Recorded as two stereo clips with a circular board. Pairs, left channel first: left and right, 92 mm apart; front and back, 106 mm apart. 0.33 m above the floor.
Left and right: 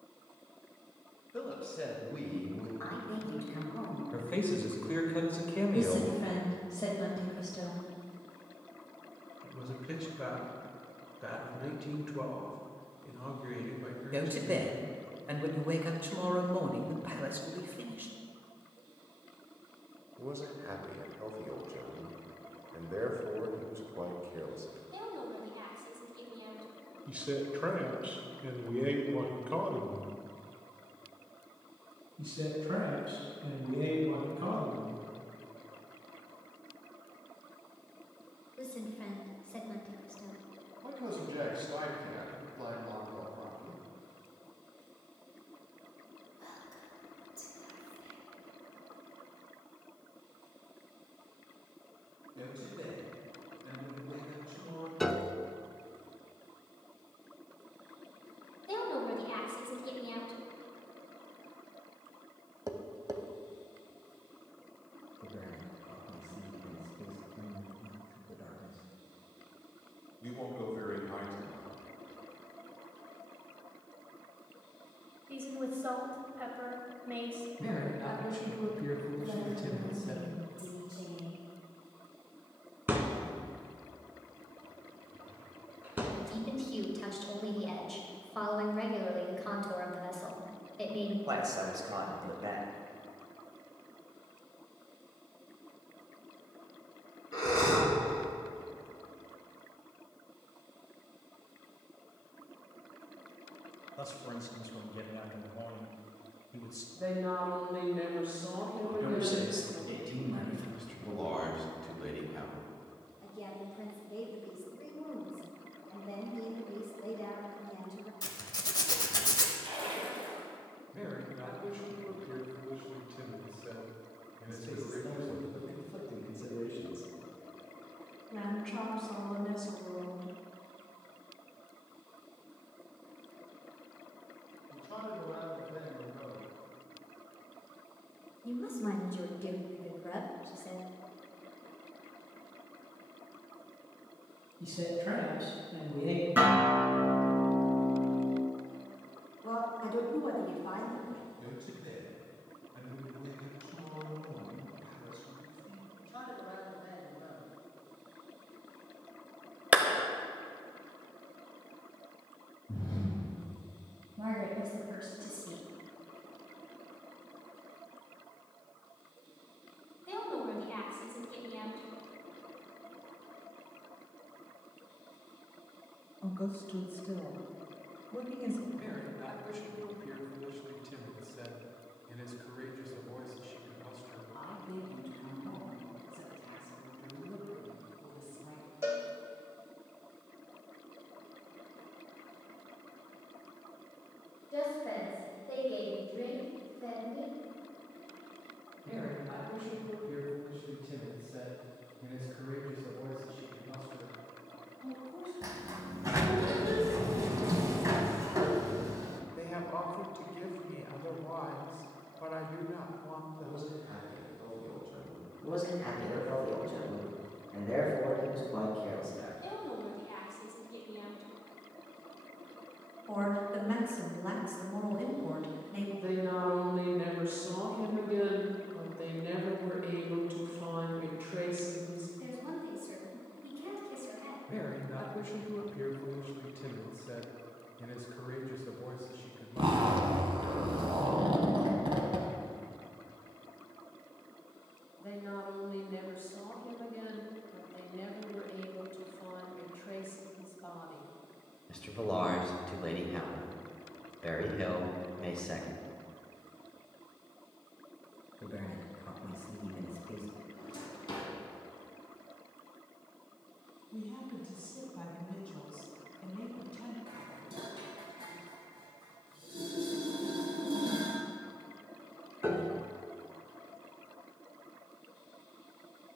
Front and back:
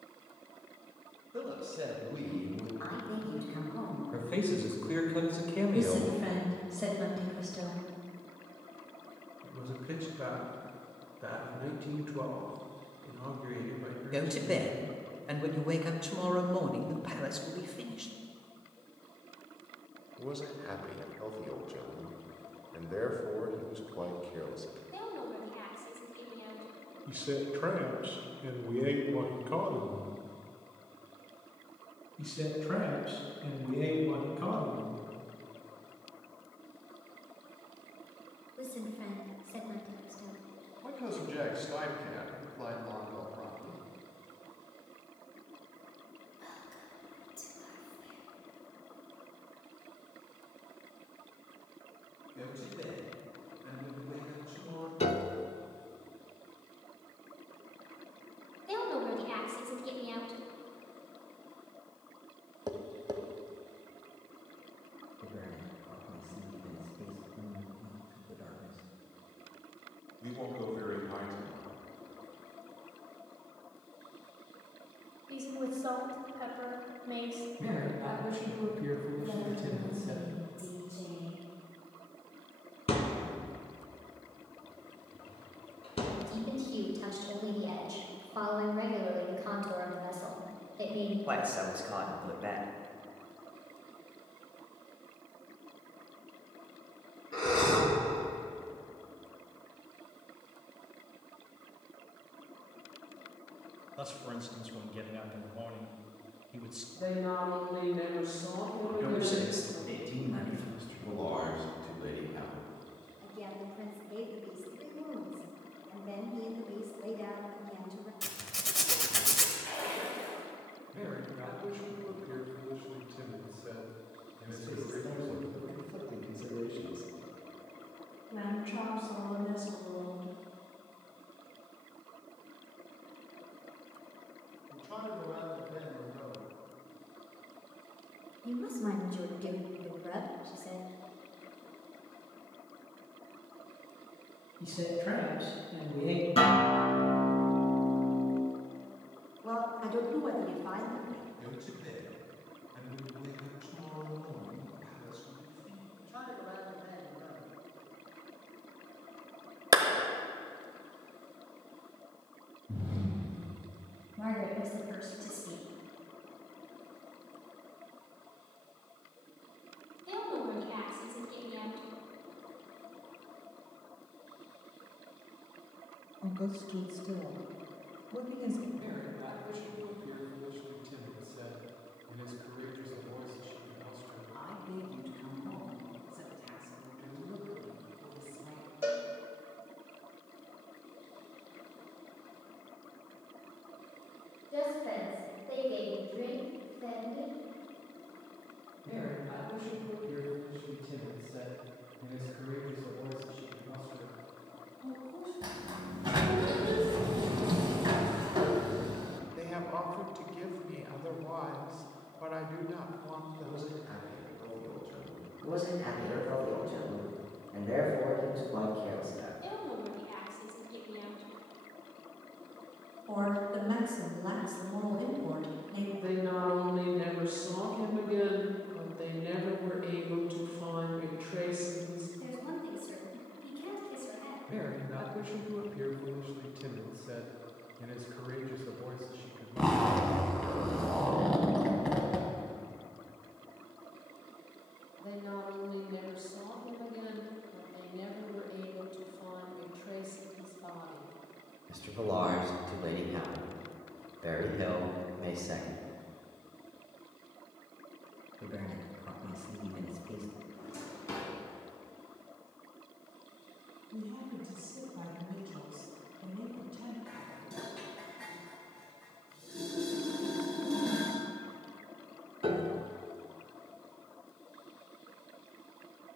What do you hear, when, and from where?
1.3 s a woman speaking: 155° left, 1.0 m
2.8 s a woman speaking: 45° left, 1.8 m
4.1 s a man speaking: 50° left, 1.1 m
5.7 s a woman speaking: 90° left, 1.3 m
9.4 s a man speaking: 160° right, 1.1 m
14.1 s a man speaking: 105° right, 0.9 m
20.2 s a man speaking: 85° right, 0.9 m
24.9 s a woman speaking: 60° right, 1.7 m
27.1 s a man speaking: 135° right, 0.9 m
32.2 s a man speaking: 85° right, 3 m
38.6 s a woman speaking: 40° left, 1.3 m
40.8 s a man speaking: 85° right, 1.8 m
46.4 s whispering: 45° left, 3.5 m
52.4 s a man speaking: 65° right, 3 m
55.0 s a piano: 5° left, 0.5 m
58.7 s a woman speaking: 85° left, 2 m
62.7 s tapping: 135° right, 0.6 m
65.2 s a man speaking: 75° left, 1.3 m
70.2 s a man speaking: 40° left, 2.0 m
75.3 s a woman speaking: 145° right, 1.3 m
77.6 s a man speaking: 115° left, 2.5 m
79.1 s a woman speaking: 55° right, 2 m
82.9 s a thud: 20° right, 1.1 m
86.2 s a woman speaking: 175° left, 1.7 m
91.3 s a man speaking: 110° right, 1.2 m
97.3 s breathing: 45° left, 2.5 m
104.0 s a man speaking: 100° left, 1.1 m
107.0 s a woman speaking: 30° right, 1.1 m
108.8 s a man speaking: 60° right, 2.5 m
110.7 s a man speaking: 5° left, 1.9 m
113.2 s a woman speaking: 80° left, 1.2 m
118.2 s a zipper: 90° left, 0.8 m
119.6 s a splash: 65° right, 2 m
120.9 s a man speaking: 135° right, 1.4 m
124.5 s a man speaking: 30° left, 2 m
128.3 s a woman speaking: 5° left, 3 m
134.7 s a man speaking: 90° left, 3 m
138.4 s a woman speaking: 55° left, 1.2 m
144.6 s a man speaking: 45° right, 3 m
146.4 s a guitar: 20° right, 3.5 m
149.4 s a woman speaking: 80° left, 2.5 m
151.4 s a man speaking: 95° right, 2.5 m
156.0 s a man speaking: 65° left, 3.5 m
159.7 s a clap: 155° right, 0.7 m
162.7 s breathing: 115° left, 2.0 m
164.2 s a woman speaking: 80° right, 1.5 m
170.1 s a woman speaking: 155° left, 2.5 m
176.2 s a woman speaking: 35° left, 1.2 m
178.8 s a man speaking: straight behind, 1.8 m
184.3 s a woman speaking: 55° left, 3 m
188.8 s a cowbell: 130° right, 1.4 m
194.5 s a woman speaking: 50° left, 2 m
198.8 s a man speaking: 20° right, 2 m
205.4 s a sliding door: 140° right, 0.9 m
209.4 s a woman speaking: 100° left, 0.9 m
213.4 s a man speaking: 70° right, 3.5 m
215.4 s a man speaking: 10° left, 3 m
219.4 s a woman speaking: 50° left, 1.9 m
223.1 s a woman speaking: 155° right, 1.8 m
226.0 s a woman speaking: 125° right, 1.5 m
232.2 s a woman speaking: 30° right, 3 m
234.5 s a man speaking: 120° left, 0.9 m
239.6 s a zipper: 85° right, 1.1 m
245.0 s a woman speaking: 30° left, 1.7 m
251.7 s a man speaking: 165° left, 1.2 m
258.4 s a man speaking: 110° left, 1.5 m
260.5 s a drawer: 60° left, 1.8 m
263.9 s a woman speaking: 165° left, 3 m
267.1 s dishes clattering: 80° right, 1.2 m
272.4 s a piano: 155° right, 0.9 m